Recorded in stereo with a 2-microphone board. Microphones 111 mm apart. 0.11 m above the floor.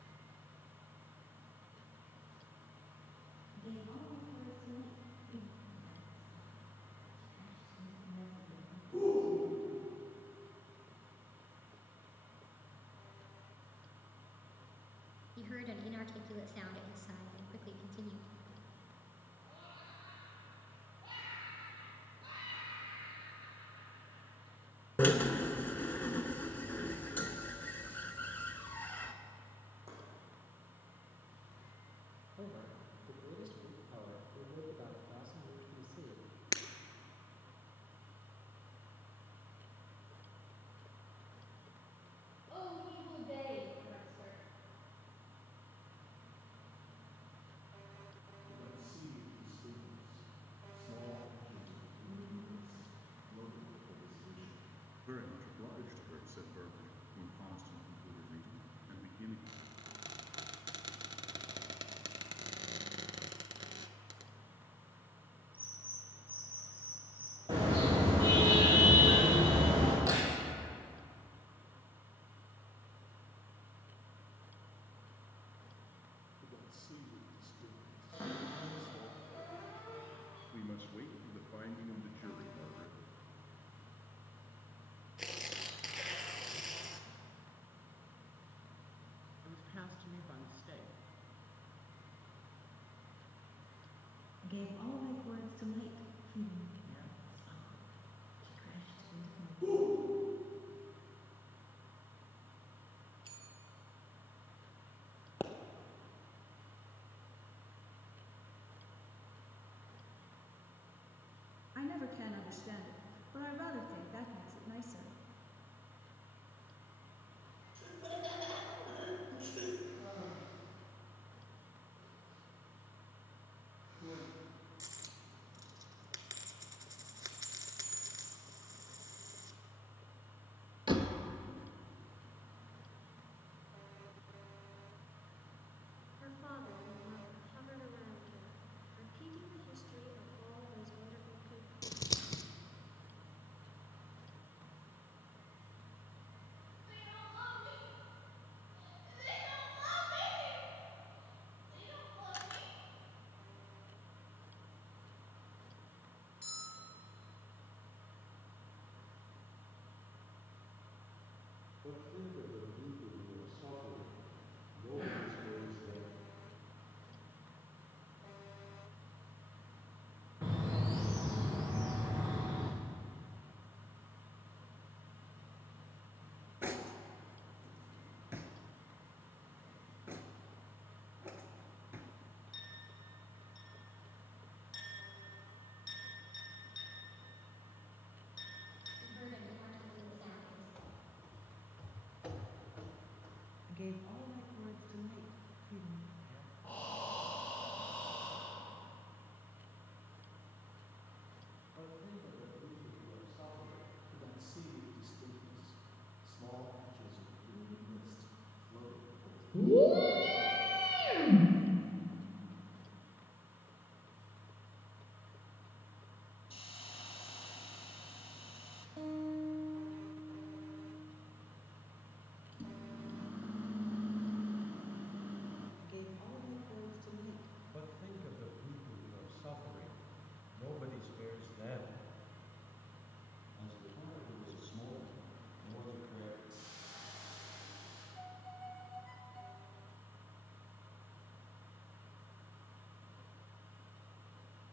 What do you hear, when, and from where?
3.5 s a woman speaking: 55° left (ahead or behind), 6 m
8.9 s a shout: 15° left (ahead or behind), 6.5 m
15.4 s a woman speaking: centre (ahead or behind), 1.9 m
19.5 s laughter: 45° right (ahead or behind), 1.9 m
25.0 s a drill: 20° left (ahead or behind), 0.8 m
29.9 s chopping: 70° right (ahead or behind), 5.5 m
32.4 s a man speaking: 55° right (ahead or behind), 2 m
36.5 s breaking glass: 35° left (ahead or behind), 0.6 m
42.5 s a woman speaking: 5° left (ahead or behind), 3 m
48.5 s a man speaking: 65° right (ahead or behind), 3.5 m
55.1 s a man speaking: 25° right (ahead or behind), 1.5 m
59.5 s a squeak: 50° right (ahead or behind), 0.5 m
65.5 s a bird: 55° right (ahead or behind), 4 m
67.5 s a car horn: 50° right (ahead or behind), 4 m
70.1 s keys jangling: 30° right (ahead or behind), 3 m
76.4 s a man speaking: 45° left (ahead or behind), 1.8 m
78.1 s a cupboard door: 15° left (ahead or behind), 4 m
80.5 s a man speaking: 20° left (ahead or behind), 1.4 m
85.2 s tearing paper: 5° right (ahead or behind), 1.1 m
89.4 s a woman speaking: 15° right (ahead or behind), 1.1 m
94.4 s a woman speaking: 15° left (ahead or behind), 1.6 m
99.6 s a shout: 10° right (ahead or behind), 2.5 m
103.2 s a bell: 60° right (ahead or behind), 0.9 m
105.4 s a pop: 20° left (ahead or behind), 1.1 m
111.8 s a woman speaking: 30° right (ahead or behind), 1.6 m
117.8 s laughter: 60° right (ahead or behind), 3 m
119.8 s a cough: 50° right (ahead or behind), 4.5 m
124.8 s a dropped coin: 35° right (ahead or behind), 0.8 m
130.9 s a door slam: 50° right (ahead or behind), 1.2 m
136.2 s a woman speaking: centre (ahead or behind), 1.5 m
141.8 s scissors: 35° left (ahead or behind), 0.8 m
146.9 s crying: 75° right (ahead or behind), 5.5 m
152.3 s a camera shutter: 20° left (ahead or behind), 0.8 m
156.4 s a bell: 10° left (ahead or behind), 3 m
161.8 s a man speaking: 40° right (ahead or behind), 2.5 m
164.9 s whispering: centre (ahead or behind), 3 m
170.4 s a bird: 25° right (ahead or behind), 2.5 m
176.6 s cutlery clinking: 20° right (ahead or behind), 0.9 m
182.5 s a clink: 40° left (ahead or behind), 3.5 m
189.0 s a woman speaking: 60° right (ahead or behind), 5 m
190.8 s running footsteps: 10° left (ahead or behind), 3.5 m; by 193.4 s 25° right (ahead or behind), 3 m
193.7 s a woman speaking: 15° right (ahead or behind), 1.9 m
196.6 s breathing: 15° left (ahead or behind), 2.5 m
201.8 s a man speaking: 30° left (ahead or behind), 5 m
204.1 s a man speaking: 5° right (ahead or behind), 4.5 m
209.5 s a scream: 45° left (ahead or behind), 3.5 m
216.5 s a hiss: 65° left (ahead or behind), 1.4 m
219.0 s a guitar: 55° right (ahead or behind), 2 m
222.5 s a microwave: 15° right (ahead or behind), 0.9 m
225.8 s a woman speaking: 45° left (ahead or behind), 2.0 m
227.7 s a man speaking: 10° left (ahead or behind), 1.5 m
233.6 s a man speaking: 50° left (ahead or behind), 3.5 m
236.5 s a hiss: 45° right (ahead or behind), 5 m
238.2 s a violin: 5° left (ahead or behind), 1.2 m